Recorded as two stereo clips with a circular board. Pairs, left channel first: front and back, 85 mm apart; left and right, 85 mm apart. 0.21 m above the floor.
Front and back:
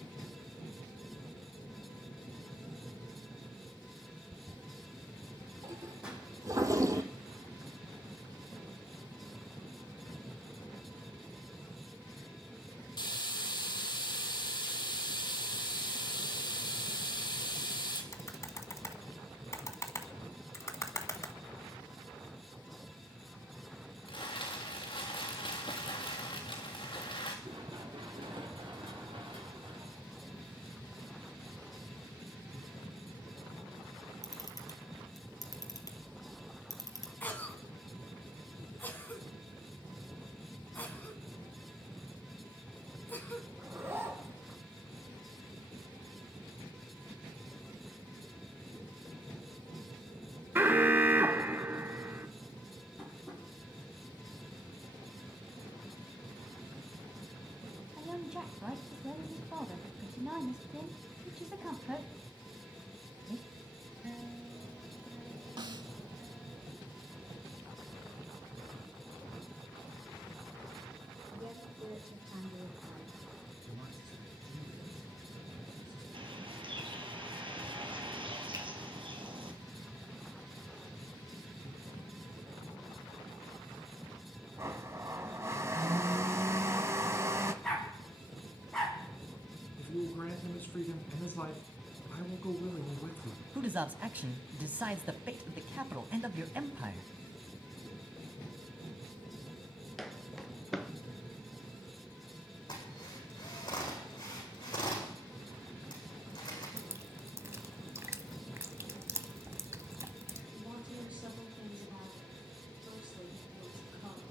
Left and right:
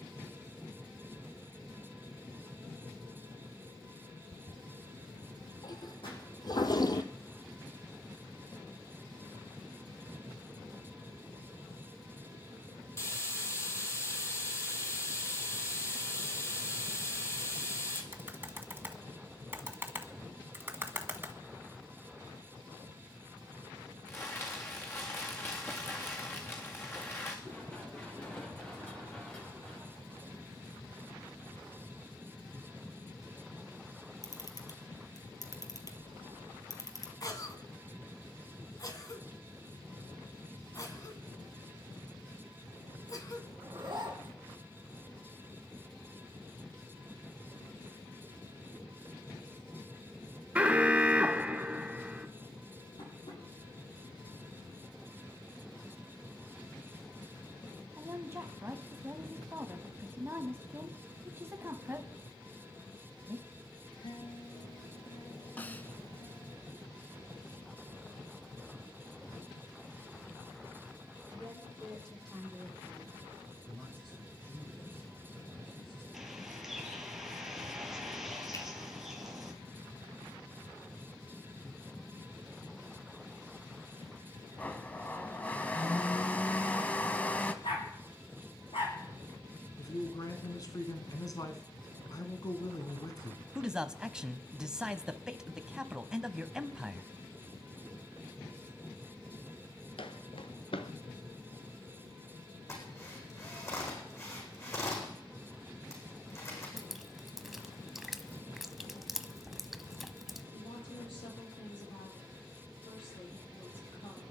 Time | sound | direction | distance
4.3 | a toilet flushing | 130° left | 1.3 m
6.0 | a pop | 100° left | 8.5 m
13.0 | frying | 35° left | 2.5 m
18.1 | typing on a keyboard | 35° right | 1.7 m
24.1 | crumpling | 25° left | 3.5 m
27.4 | running footsteps | 165° left | 8 m
34.2 | a camera shutter | 45° left | 2 m
37.2 | a cough | 60° left | 2.5 m
43.6 | a zipper | 120° right | 5 m
50.5 | an alarm | 145° right | 0.8 m
53.0 | tapping | 95° left | 8 m
58.0 | a woman speaking | 110° right | 1.1 m
64.0 | a guitar | 105° left | 2.5 m
65.6 | a snare drum | 160° left | 0.6 m
71.3 | a woman speaking | 175° left | 7.5 m
73.7 | a man speaking | 170° left | 8 m
76.1 | a bird | 175° right | 2.5 m
78.5 | a finger snap | 135° left | 4 m
84.6 | a blender | 150° left | 1.1 m
87.6 | a dog barking | 80° left | 5 m
89.8 | a man speaking | 60° left | 1.7 m
93.5 | a man speaking | 155° right | 1.0 m
100.0 | footsteps | 90° left | 1.6 m
102.7 | a drill | 35° left | 8.5 m
106.8 | dripping | 175° right | 0.9 m
110.5 | a woman speaking | 105° left | 7.5 m